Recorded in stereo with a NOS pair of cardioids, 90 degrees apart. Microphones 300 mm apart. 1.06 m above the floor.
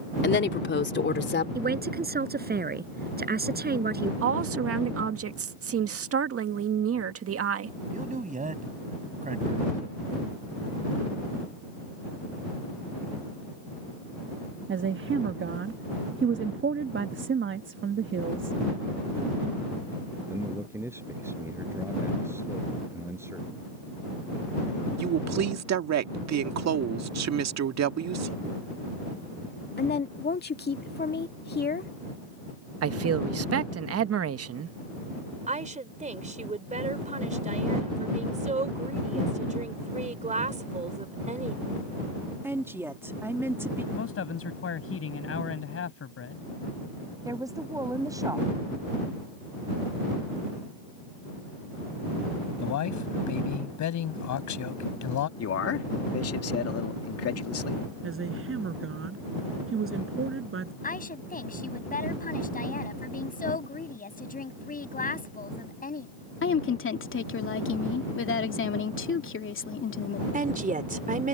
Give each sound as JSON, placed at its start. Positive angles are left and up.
{"t": 0.2, "sound": "a woman speaking", "azimuth_deg": 35}
{"t": 1.6, "sound": "a man speaking", "azimuth_deg": -30}
{"t": 4.2, "sound": "a woman speaking", "azimuth_deg": -50}
{"t": 7.9, "sound": "a man speaking", "azimuth_deg": -25}
{"t": 14.7, "sound": "a woman speaking", "azimuth_deg": -40}
{"t": 20.3, "sound": "a man speaking", "azimuth_deg": -10}
{"t": 25.0, "sound": "a woman speaking", "azimuth_deg": -60}
{"t": 29.8, "sound": "a woman speaking", "azimuth_deg": 35}
{"t": 32.8, "sound": "a man speaking", "azimuth_deg": -55}
{"t": 35.5, "sound": "a woman speaking", "azimuth_deg": -25}
{"t": 42.4, "sound": "a woman speaking", "azimuth_deg": -10}
{"t": 43.9, "sound": "a man speaking", "azimuth_deg": 45}
{"t": 47.2, "sound": "a woman speaking", "azimuth_deg": -10}
{"t": 52.6, "sound": "a man speaking", "azimuth_deg": 70}
{"t": 55.4, "sound": "a man speaking", "azimuth_deg": 55}
{"t": 58.0, "sound": "a woman speaking", "azimuth_deg": -45}
{"t": 60.8, "sound": "a woman speaking", "azimuth_deg": 25}
{"t": 66.4, "sound": "a woman speaking", "azimuth_deg": 45}
{"t": 70.3, "sound": "a woman speaking", "azimuth_deg": -25}